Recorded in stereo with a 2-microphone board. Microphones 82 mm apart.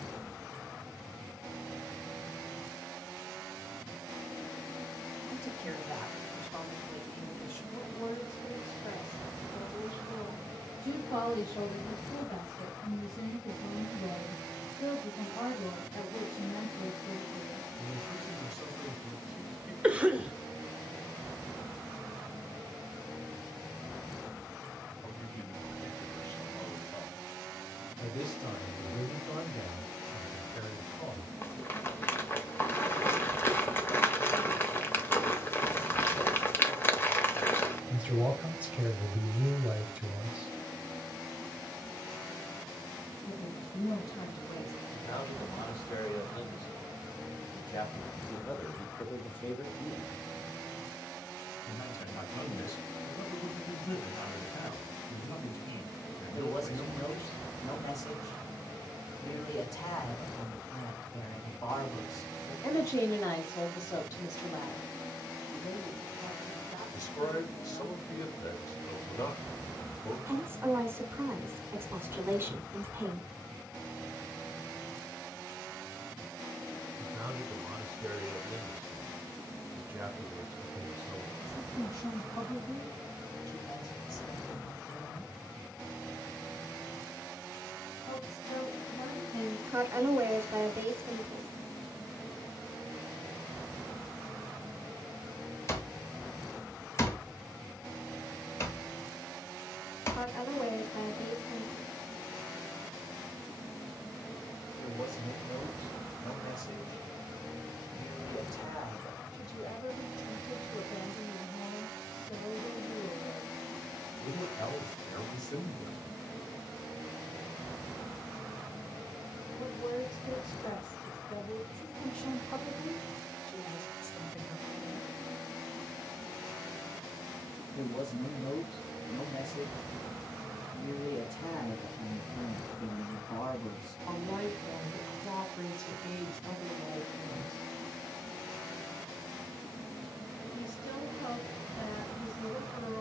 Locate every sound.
5.3 s a woman speaking: 30° left (ahead or behind), 2.0 m
7.7 s a woman speaking: 65° left (ahead or behind), 3 m
10.8 s a woman speaking: 60° left (ahead or behind), 2.5 m
17.8 s a man speaking: centre (ahead or behind), 1.9 m
19.8 s a cough: 15° right (ahead or behind), 0.8 m
25.0 s a man speaking: 30° left (ahead or behind), 1.7 m
28.0 s a man speaking: 60° left (ahead or behind), 3 m
31.4 s a rattle: 30° left (ahead or behind), 0.6 m
37.9 s a man speaking: 15° right (ahead or behind), 1.3 m
43.3 s a woman speaking: 50° left (ahead or behind), 2.5 m
44.9 s a man speaking: 55° left (ahead or behind), 2.5 m
48.1 s a man speaking: 20° left (ahead or behind), 0.9 m
51.7 s a man speaking: 50° left (ahead or behind), 2.5 m
56.3 s a man speaking: 50° left (ahead or behind), 2 m
62.6 s a woman speaking: 50° left (ahead or behind), 1.8 m
65.5 s a woman speaking: 75° left (ahead or behind), 4 m
66.9 s a man speaking: 50° left (ahead or behind), 1.5 m
70.3 s a woman speaking: 30° right (ahead or behind), 1.2 m
77.0 s a man speaking: 25° right (ahead or behind), 1.6 m
81.4 s a woman speaking: 65° left (ahead or behind), 3 m
88.1 s a woman speaking: 55° left (ahead or behind), 3 m
89.7 s a woman speaking: 30° right (ahead or behind), 0.9 m
95.7 s an alarm clock: 35° left (ahead or behind), 0.7 m
100.1 s a woman speaking: 65° left (ahead or behind), 3 m
104.8 s a man speaking: 55° left (ahead or behind), 2.5 m
109.3 s a woman speaking: 65° left (ahead or behind), 2.5 m
114.2 s a man speaking: 55° left (ahead or behind), 1.6 m
119.5 s a woman speaking: 65° left (ahead or behind), 2.5 m
121.7 s a woman speaking: 15° left (ahead or behind), 1.2 m
127.8 s a man speaking: 65° left (ahead or behind), 3.5 m
134.1 s a woman speaking: 10° left (ahead or behind), 1.3 m
140.5 s a woman speaking: 65° left (ahead or behind), 3 m